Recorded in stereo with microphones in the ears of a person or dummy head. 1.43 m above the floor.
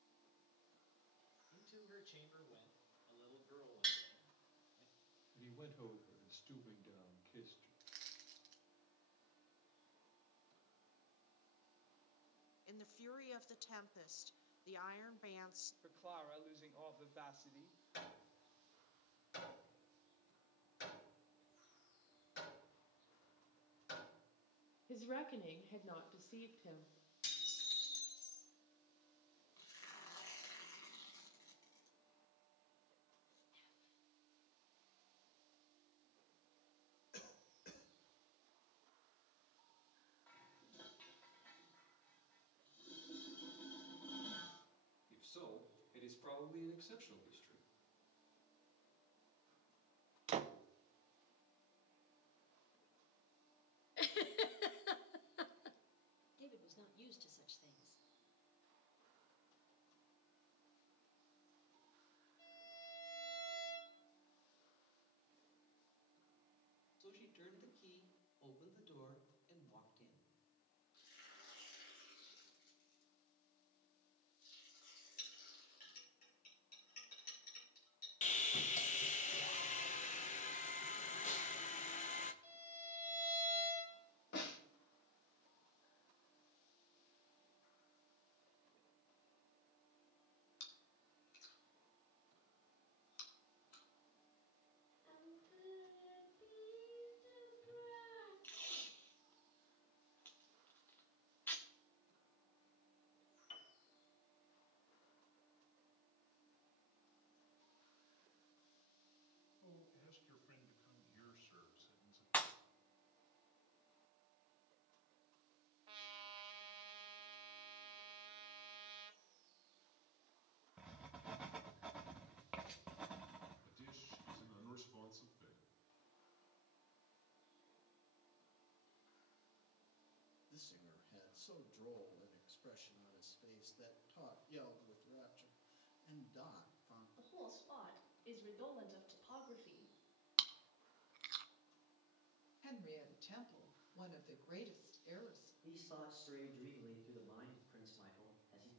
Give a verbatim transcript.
Into her chamber went a little girl one day. And he went over and stooping down kissed her. In the fury of the tempest, the iron bands... For Clara, losing all vivacity. His reckoning had not deceived him. If so, it is probably an exceptional history. David was not used to such things. So she turned the key, opened the door, and walked in. Oh, ask your friend to come here, sir, said Missus A dish is an unresponsive thing. The singer had so droll an expression on his face that Tot yelled with rapture, and Dot found the whole spot is redolent of topography. Henrietta Temple, one of the greatest heiresses. These thoughts strayed dreamily through the mind of Prince Michael as he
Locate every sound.
1.5 s a man speaking: 85° left, 3.5 m; by 4.8 s 65° left (ahead or behind), 6 m
3.8 s tapping: centre (ahead or behind), 2.5 m
5.3 s a man speaking: 15° left (ahead or behind), 1.8 m
7.8 s crushing: 60° right (ahead or behind), 1.3 m
12.7 s a woman speaking: 70° left (ahead or behind), 0.5 m
15.8 s a woman speaking: 10° right (ahead or behind), 1.3 m
17.9 s hammering: 60° left (ahead or behind), 5.5 m
24.9 s a woman speaking: 35° left (ahead or behind), 0.9 m
27.2 s dishes clattering: 70° left (ahead or behind), 4 m
29.6 s tearing paper: 25° left (ahead or behind), 1.8 m
33.5 s whispering: 30° left (ahead or behind), 2.5 m
37.1 s a cough: 50° left (ahead or behind), 3 m
40.3 s dishes clattering: 10° left (ahead or behind), 1.6 m
45.1 s a man speaking: 35° left (ahead or behind), 7 m
50.3 s a door slam: 30° right (ahead or behind), 0.7 m
54.0 s a giggle: 60° left (ahead or behind), 0.6 m
56.4 s a woman speaking: 55° left (ahead or behind), 1.9 m
62.4 s a violin: 25° left (ahead or behind), 6.5 m
67.0 s a woman speaking: 40° left (ahead or behind), 3.5 m
70.9 s tearing paper: 70° left (ahead or behind), 3.5 m
75.2 s a clink: 45° left (ahead or behind), 5.5 m
78.2 s sawing: 35° left (ahead or behind), 0.6 m
82.4 s a violin: 55° left (ahead or behind), 2.5 m
84.3 s a snare drum: 50° left (ahead or behind), 1.4 m
90.6 s chewing: 50° left (ahead or behind), 2 m
95.0 s singing: 15° left (ahead or behind), 5 m
98.4 s tape being pulled: 10° left (ahead or behind), 1.4 m
103.5 s a piano: 35° left (ahead or behind), 3 m
109.6 s a man speaking: 85° left, 3.5 m
112.3 s a pop: 10° left (ahead or behind), 0.7 m
115.9 s a trumpet: 30° right (ahead or behind), 1.2 m
120.8 s writing: 5° right (ahead or behind), 1.1 m
123.6 s a man speaking: 15° left (ahead or behind), 6 m
130.5 s a man speaking: 50° left (ahead or behind), 1.8 m
137.2 s a woman speaking: 40° left (ahead or behind), 4.5 m
140.4 s chewing: 45° right (ahead or behind), 0.6 m
142.6 s a woman speaking: 80° left, 1.9 m
145.6 s a man speaking: 25° left (ahead or behind), 4.5 m